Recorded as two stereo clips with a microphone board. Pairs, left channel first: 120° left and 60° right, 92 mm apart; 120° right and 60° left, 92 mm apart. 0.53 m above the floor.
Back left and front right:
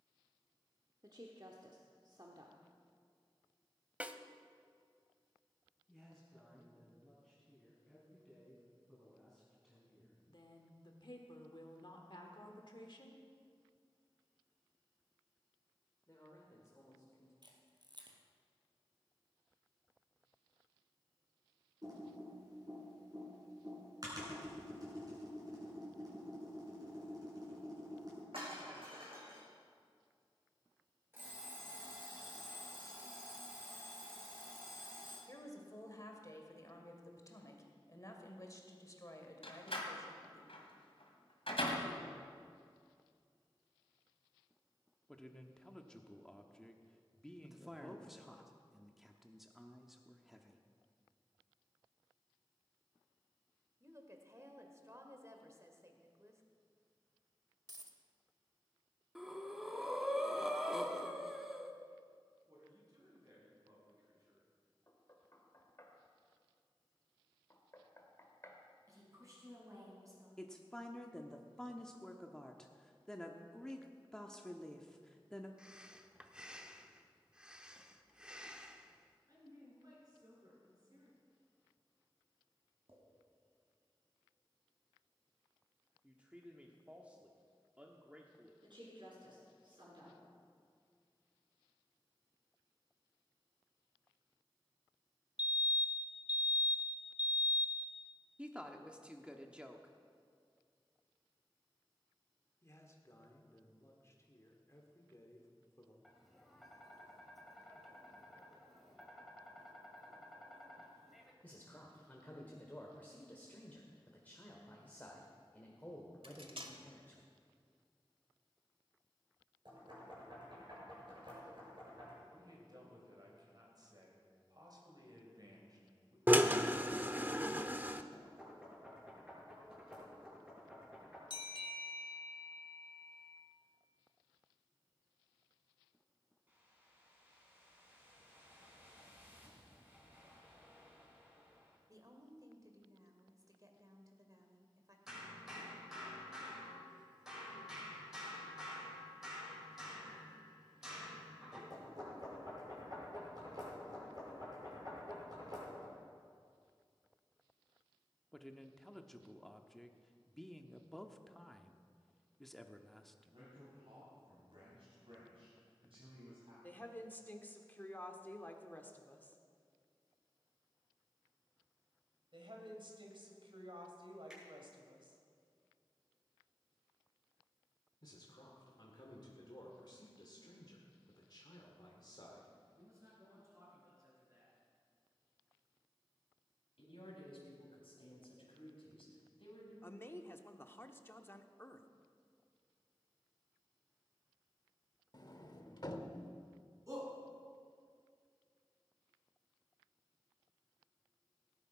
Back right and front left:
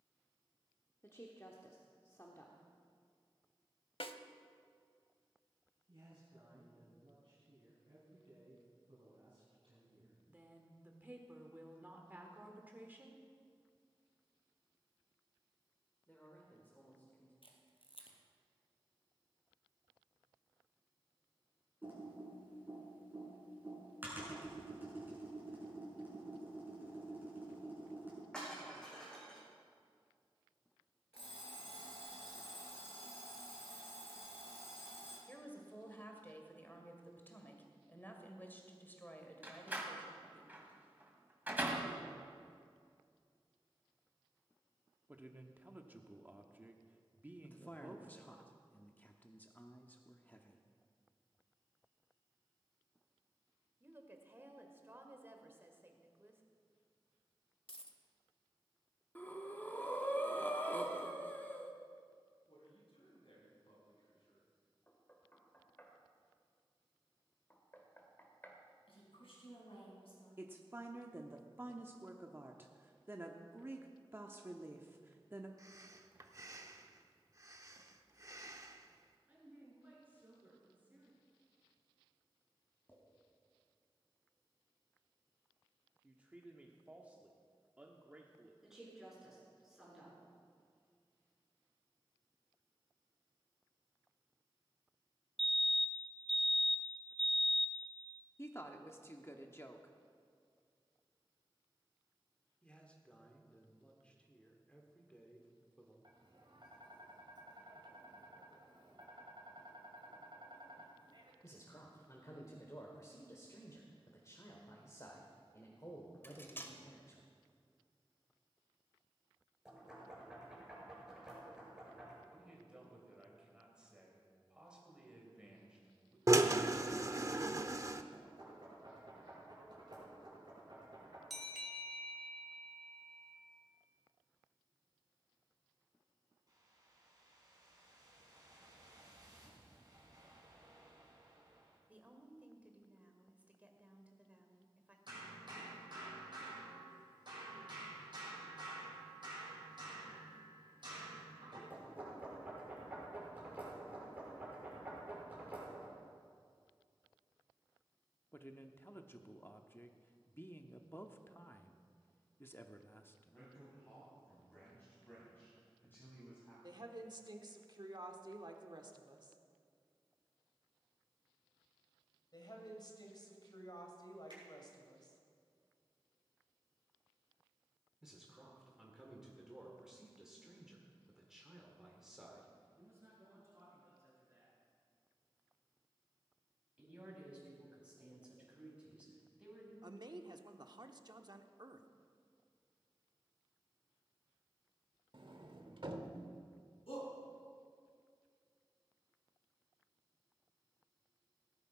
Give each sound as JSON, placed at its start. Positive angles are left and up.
{"t": 1.0, "sound": "a woman speaking", "azimuth_deg": -75, "distance_m": 1.1}
{"t": 4.0, "sound": "a snare drum", "azimuth_deg": -135, "distance_m": 0.8}
{"t": 5.9, "sound": "a man speaking", "azimuth_deg": 30, "distance_m": 4.5}
{"t": 10.3, "sound": "a woman speaking", "azimuth_deg": 125, "distance_m": 1.4}
{"t": 16.1, "sound": "a man speaking", "azimuth_deg": 170, "distance_m": 2.0}
{"t": 17.4, "sound": "a camera shutter", "azimuth_deg": -100, "distance_m": 2.5}
{"t": 21.8, "sound": "typing on a keyboard", "azimuth_deg": -10, "distance_m": 6.0}
{"t": 28.3, "sound": "breaking glass", "azimuth_deg": -40, "distance_m": 7.0}
{"t": 31.1, "sound": "an alarm clock", "azimuth_deg": -125, "distance_m": 6.0}
{"t": 35.3, "sound": "a woman speaking", "azimuth_deg": 170, "distance_m": 2.0}
{"t": 39.4, "sound": "a door slam", "azimuth_deg": 130, "distance_m": 2.0}
{"t": 45.1, "sound": "a man speaking", "azimuth_deg": 55, "distance_m": 1.0}
{"t": 47.4, "sound": "a man speaking", "azimuth_deg": -140, "distance_m": 0.9}
{"t": 53.8, "sound": "a woman speaking", "azimuth_deg": -5, "distance_m": 1.6}
{"t": 57.7, "sound": "a dropped coin", "azimuth_deg": -105, "distance_m": 1.0}
{"t": 59.1, "sound": "breathing", "azimuth_deg": -140, "distance_m": 1.3}
{"t": 62.5, "sound": "a man speaking", "azimuth_deg": -110, "distance_m": 6.0}
{"t": 64.9, "sound": "knocking", "azimuth_deg": 175, "distance_m": 1.9}
{"t": 68.9, "sound": "a woman speaking", "azimuth_deg": -115, "distance_m": 5.5}
{"t": 70.4, "sound": "a woman speaking", "azimuth_deg": 45, "distance_m": 0.8}
{"t": 75.6, "sound": "breathing", "azimuth_deg": 15, "distance_m": 0.9}
{"t": 79.3, "sound": "a woman speaking", "azimuth_deg": -10, "distance_m": 6.0}
{"t": 82.9, "sound": "a drawer", "azimuth_deg": -50, "distance_m": 3.0}
{"t": 86.0, "sound": "a man speaking", "azimuth_deg": 0, "distance_m": 1.1}
{"t": 88.6, "sound": "a woman speaking", "azimuth_deg": -25, "distance_m": 7.0}
{"t": 95.4, "sound": "a fire alarm", "azimuth_deg": -40, "distance_m": 1.6}
{"t": 98.4, "sound": "a woman speaking", "azimuth_deg": -125, "distance_m": 0.9}
{"t": 102.6, "sound": "a man speaking", "azimuth_deg": 165, "distance_m": 1.8}
{"t": 106.0, "sound": "tapping", "azimuth_deg": 30, "distance_m": 2.5}
{"t": 111.4, "sound": "a man speaking", "azimuth_deg": -170, "distance_m": 1.6}
{"t": 116.2, "sound": "cutlery clinking", "azimuth_deg": -55, "distance_m": 1.4}
{"t": 119.7, "sound": "knocking", "azimuth_deg": -25, "distance_m": 7.0}
{"t": 122.3, "sound": "a man speaking", "azimuth_deg": -20, "distance_m": 3.0}
{"t": 126.3, "sound": "a drill", "azimuth_deg": 5, "distance_m": 0.7}
{"t": 128.1, "sound": "knocking", "azimuth_deg": 20, "distance_m": 6.5}
{"t": 131.3, "sound": "a bell", "azimuth_deg": 150, "distance_m": 1.9}
{"t": 136.5, "sound": "a whoosh", "azimuth_deg": 10, "distance_m": 3.5}
{"t": 141.9, "sound": "a woman speaking", "azimuth_deg": -15, "distance_m": 1.9}
{"t": 145.1, "sound": "hammering", "azimuth_deg": 20, "distance_m": 7.0}
{"t": 151.7, "sound": "knocking", "azimuth_deg": -15, "distance_m": 7.0}
{"t": 158.3, "sound": "a man speaking", "azimuth_deg": -155, "distance_m": 0.8}
{"t": 163.3, "sound": "a man speaking", "azimuth_deg": -55, "distance_m": 4.5}
{"t": 166.6, "sound": "a woman speaking", "azimuth_deg": 55, "distance_m": 1.3}
{"t": 172.3, "sound": "a woman speaking", "azimuth_deg": -80, "distance_m": 2.5}
{"t": 174.3, "sound": "a finger snap", "azimuth_deg": 20, "distance_m": 7.0}
{"t": 178.0, "sound": "a man speaking", "azimuth_deg": 140, "distance_m": 1.8}
{"t": 182.7, "sound": "a man speaking", "azimuth_deg": -5, "distance_m": 6.5}
{"t": 186.8, "sound": "a man speaking", "azimuth_deg": 135, "distance_m": 4.0}
{"t": 189.8, "sound": "a man speaking", "azimuth_deg": 65, "distance_m": 0.9}
{"t": 195.1, "sound": "a sliding door", "azimuth_deg": 80, "distance_m": 1.1}
{"t": 196.9, "sound": "a shout", "azimuth_deg": -115, "distance_m": 6.0}